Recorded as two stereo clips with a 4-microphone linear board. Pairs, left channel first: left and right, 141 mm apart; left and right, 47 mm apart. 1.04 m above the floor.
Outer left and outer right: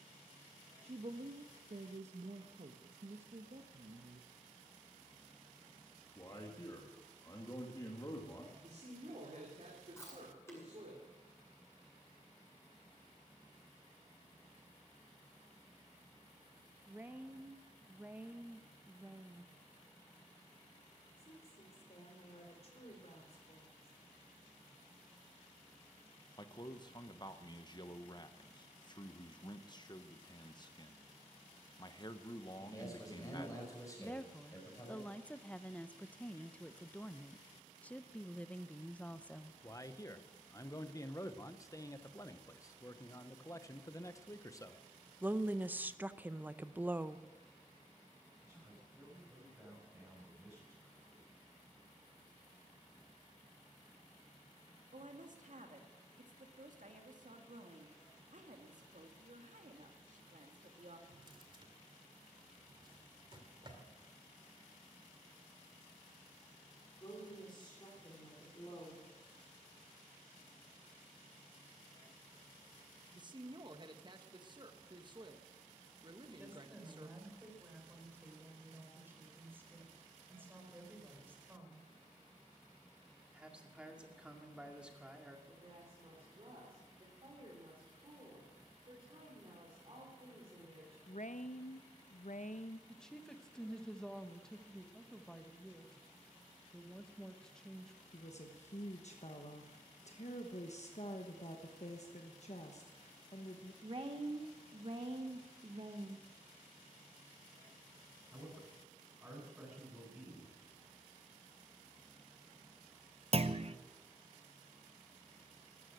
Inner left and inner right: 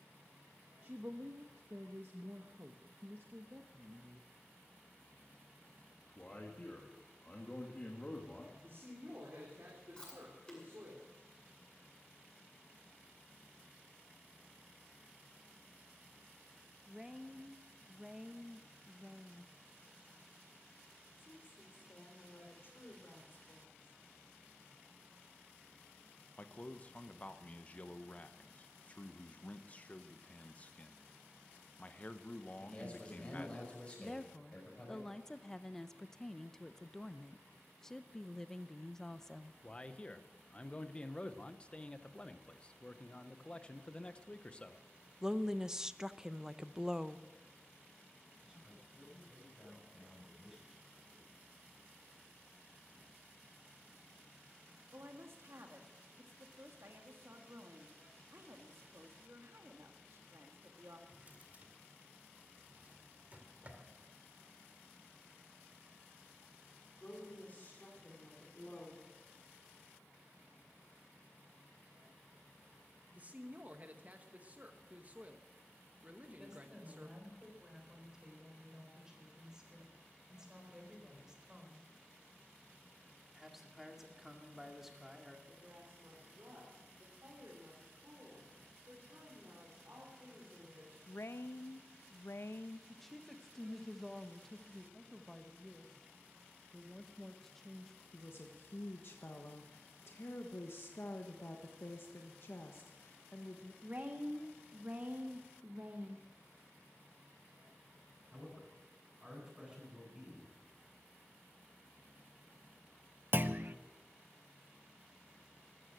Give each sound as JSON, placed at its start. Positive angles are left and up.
{"t": 0.8, "sound": "a woman speaking", "side_deg": -55, "distance_m": 0.8}
{"t": 6.2, "sound": "a man speaking", "side_deg": 25, "distance_m": 1.8}
{"t": 8.6, "sound": "a man speaking", "side_deg": -55, "distance_m": 3.0}
{"t": 10.0, "sound": "chewing", "side_deg": 20, "distance_m": 7.5}
{"t": 16.9, "sound": "a woman speaking", "side_deg": -15, "distance_m": 0.7}
{"t": 21.2, "sound": "a woman speaking", "side_deg": 50, "distance_m": 3.5}
{"t": 26.4, "sound": "a man speaking", "side_deg": 30, "distance_m": 0.9}
{"t": 32.6, "sound": "a man speaking", "side_deg": 25, "distance_m": 5.5}
{"t": 34.0, "sound": "a woman speaking", "side_deg": 10, "distance_m": 0.6}
{"t": 39.6, "sound": "a man speaking", "side_deg": 25, "distance_m": 0.7}
{"t": 45.2, "sound": "a woman speaking", "side_deg": -15, "distance_m": 0.6}
{"t": 48.4, "sound": "a man speaking", "side_deg": -5, "distance_m": 5.0}
{"t": 54.9, "sound": "a woman speaking", "side_deg": -65, "distance_m": 2.0}
{"t": 61.1, "sound": "a drawer", "side_deg": -35, "distance_m": 2.0}
{"t": 67.0, "sound": "a woman speaking", "side_deg": 30, "distance_m": 3.5}
{"t": 73.1, "sound": "a man speaking", "side_deg": -35, "distance_m": 1.0}
{"t": 76.4, "sound": "a woman speaking", "side_deg": -15, "distance_m": 4.0}
{"t": 83.3, "sound": "a man speaking", "side_deg": -10, "distance_m": 2.0}
{"t": 85.5, "sound": "a woman speaking", "side_deg": -40, "distance_m": 4.0}
{"t": 91.1, "sound": "a woman speaking", "side_deg": 65, "distance_m": 0.7}
{"t": 92.9, "sound": "a woman speaking", "side_deg": 5, "distance_m": 1.2}
{"t": 98.1, "sound": "a woman speaking", "side_deg": 55, "distance_m": 1.2}
{"t": 103.8, "sound": "a woman speaking", "side_deg": -40, "distance_m": 0.9}
{"t": 108.3, "sound": "a man speaking", "side_deg": -10, "distance_m": 8.0}
{"t": 113.3, "sound": "a clunk", "side_deg": -45, "distance_m": 0.6}